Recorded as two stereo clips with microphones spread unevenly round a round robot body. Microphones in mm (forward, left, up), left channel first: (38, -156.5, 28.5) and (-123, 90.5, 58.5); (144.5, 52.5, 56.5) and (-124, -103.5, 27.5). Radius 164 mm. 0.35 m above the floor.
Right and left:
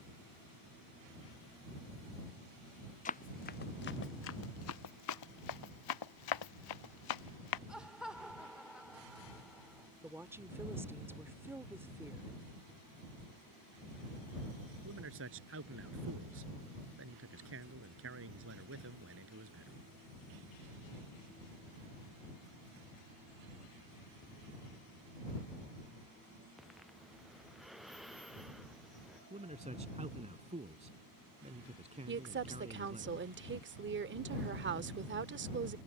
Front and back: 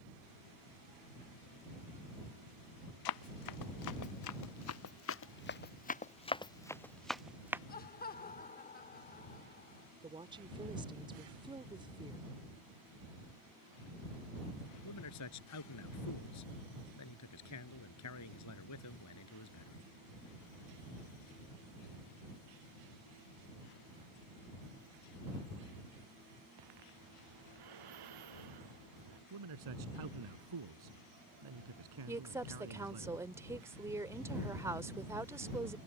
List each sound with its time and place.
3.0 s running footsteps: 10° left; by 7.6 s 65° right
7.7 s laughter: 25° left
10.0 s a woman speaking: 150° right
14.8 s a man speaking: 70° left
26.6 s breathing: 145° right
29.3 s a man speaking: 170° right
32.1 s a woman speaking: 145° left